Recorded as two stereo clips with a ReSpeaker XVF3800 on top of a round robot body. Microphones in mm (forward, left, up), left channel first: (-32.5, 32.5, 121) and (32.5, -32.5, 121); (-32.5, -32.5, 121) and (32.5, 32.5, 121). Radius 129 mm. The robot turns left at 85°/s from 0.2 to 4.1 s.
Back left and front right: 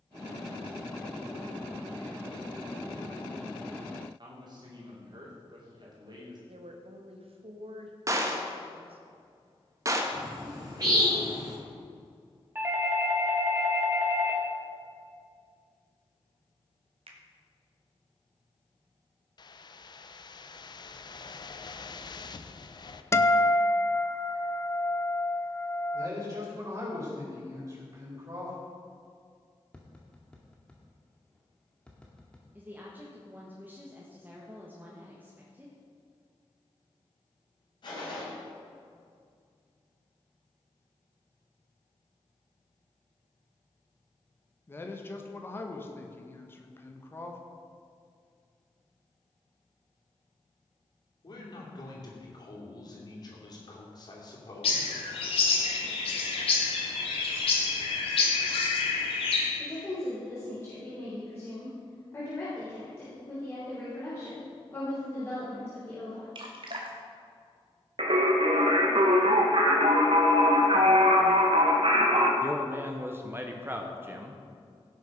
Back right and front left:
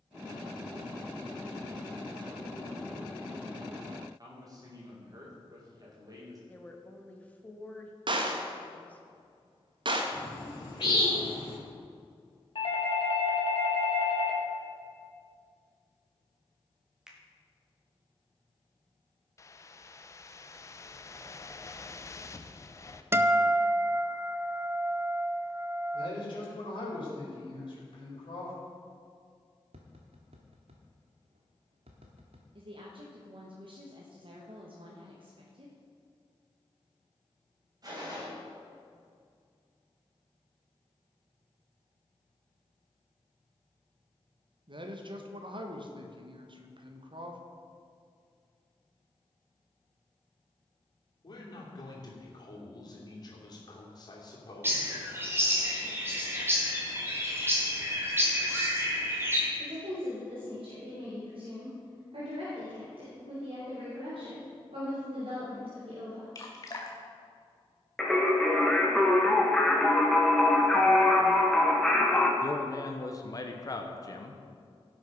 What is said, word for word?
There were only four participants. That is just what I was thinking, answered Pencroft. Is the object of one's wishes as desirable as one had expected? That is just what I was thinking, answered Pencroft. We're not going to pick holes in each other's coats, I suppose. The differences of this nature, it may be presumed, are directly connected with the act of reproduction, or with the development of the ova. The old man was mighty proud of Jim.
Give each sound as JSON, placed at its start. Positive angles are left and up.
{"t": 4.2, "sound": "a man speaking", "azimuth_deg": -5, "distance_m": 2.5}
{"t": 6.5, "sound": "a woman speaking", "azimuth_deg": -60, "distance_m": 1.3}
{"t": 8.1, "sound": "a gunshot", "azimuth_deg": 10, "distance_m": 1.1}
{"t": 10.1, "sound": "a bird", "azimuth_deg": -95, "distance_m": 3.5}
{"t": 12.6, "sound": "a doorbell", "azimuth_deg": -115, "distance_m": 2.0}
{"t": 17.1, "sound": "a finger snap", "azimuth_deg": -40, "distance_m": 1.5}
{"t": 19.4, "sound": "a whoosh", "azimuth_deg": 170, "distance_m": 0.7}
{"t": 23.1, "sound": "a guitar", "azimuth_deg": 95, "distance_m": 0.7}
{"t": 25.9, "sound": "a man speaking", "azimuth_deg": -100, "distance_m": 4.5}
{"t": 29.7, "sound": "tapping", "azimuth_deg": 55, "distance_m": 0.9}
{"t": 32.5, "sound": "a woman speaking", "azimuth_deg": 25, "distance_m": 1.4}
{"t": 37.8, "sound": "a gunshot", "azimuth_deg": 95, "distance_m": 3.5}
{"t": 44.7, "sound": "a man speaking", "azimuth_deg": 70, "distance_m": 1.4}
{"t": 51.2, "sound": "a man speaking", "azimuth_deg": 180, "distance_m": 2.5}
{"t": 54.6, "sound": "a bird", "azimuth_deg": 110, "distance_m": 1.3}
{"t": 59.6, "sound": "a woman speaking", "azimuth_deg": 70, "distance_m": 3.5}
{"t": 66.3, "sound": "dripping", "azimuth_deg": -80, "distance_m": 0.8}
{"t": 68.0, "sound": "singing", "azimuth_deg": -50, "distance_m": 1.6}
{"t": 72.4, "sound": "a man speaking", "azimuth_deg": -105, "distance_m": 1.1}